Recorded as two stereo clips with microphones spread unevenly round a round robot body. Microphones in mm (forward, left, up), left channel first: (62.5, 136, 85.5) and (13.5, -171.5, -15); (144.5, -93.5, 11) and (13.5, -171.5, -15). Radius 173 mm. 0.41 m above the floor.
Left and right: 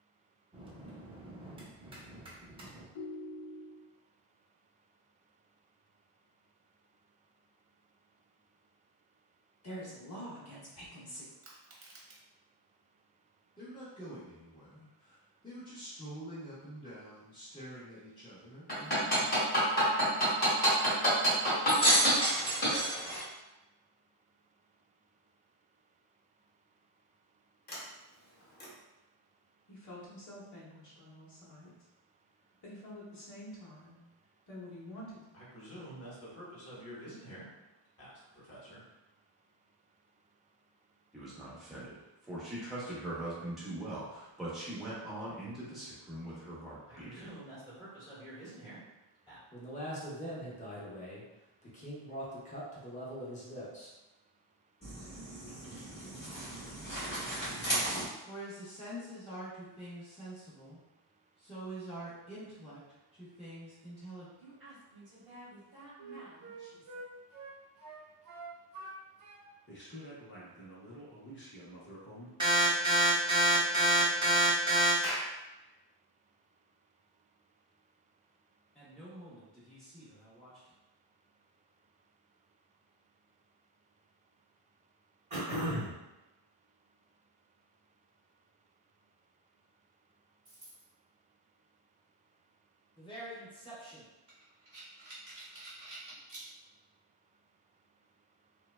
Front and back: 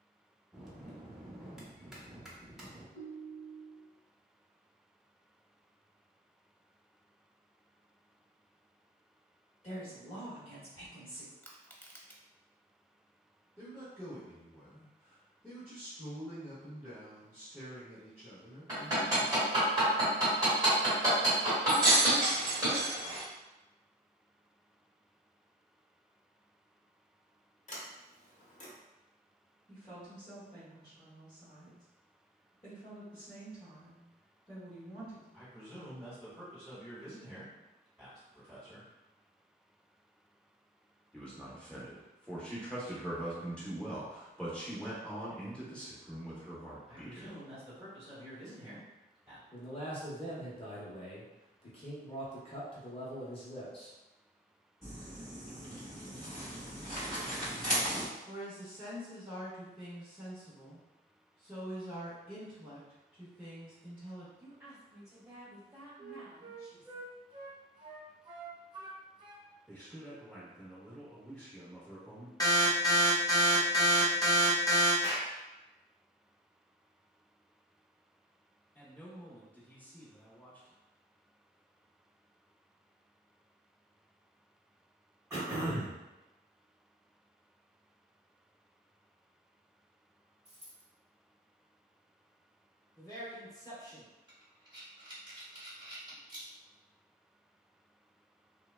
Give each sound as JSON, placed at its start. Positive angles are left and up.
{"t": 0.5, "sound": "a bell", "azimuth_deg": -80, "distance_m": 0.8}
{"t": 3.0, "sound": "a ringtone", "azimuth_deg": 60, "distance_m": 0.5}
{"t": 9.6, "sound": "a woman speaking", "azimuth_deg": 60, "distance_m": 0.9}
{"t": 11.4, "sound": "crushing", "azimuth_deg": -50, "distance_m": 0.7}
{"t": 13.6, "sound": "a man speaking", "azimuth_deg": 180, "distance_m": 0.8}
{"t": 18.7, "sound": "hammering", "azimuth_deg": 150, "distance_m": 1.2}
{"t": 21.7, "sound": "keys jangling", "azimuth_deg": 165, "distance_m": 0.7}
{"t": 27.7, "sound": "a sliding door", "azimuth_deg": 10, "distance_m": 0.8}
{"t": 29.7, "sound": "a woman speaking", "azimuth_deg": 95, "distance_m": 1.0}
{"t": 35.3, "sound": "a man speaking", "azimuth_deg": 130, "distance_m": 0.9}
{"t": 41.1, "sound": "a man speaking", "azimuth_deg": -65, "distance_m": 0.7}
{"t": 46.9, "sound": "a man speaking", "azimuth_deg": 175, "distance_m": 1.3}
{"t": 49.5, "sound": "a man speaking", "azimuth_deg": 0, "distance_m": 0.8}
{"t": 54.8, "sound": "crumpling", "azimuth_deg": 140, "distance_m": 1.4}
{"t": 58.3, "sound": "a woman speaking", "azimuth_deg": 175, "distance_m": 0.8}
{"t": 64.4, "sound": "a woman speaking", "azimuth_deg": -105, "distance_m": 1.4}
{"t": 66.0, "sound": "a flute", "azimuth_deg": -85, "distance_m": 0.9}
{"t": 69.7, "sound": "a man speaking", "azimuth_deg": 125, "distance_m": 0.8}
{"t": 72.4, "sound": "an alarm", "azimuth_deg": -40, "distance_m": 1.1}
{"t": 75.0, "sound": "a clap", "azimuth_deg": 110, "distance_m": 0.7}
{"t": 78.8, "sound": "a man speaking", "azimuth_deg": -60, "distance_m": 0.7}
{"t": 85.3, "sound": "throat clearing", "azimuth_deg": -105, "distance_m": 1.6}
{"t": 90.5, "sound": "a dropped coin", "azimuth_deg": 180, "distance_m": 1.2}
{"t": 93.0, "sound": "a man speaking", "azimuth_deg": -20, "distance_m": 0.8}
{"t": 94.3, "sound": "breathing", "azimuth_deg": -125, "distance_m": 1.1}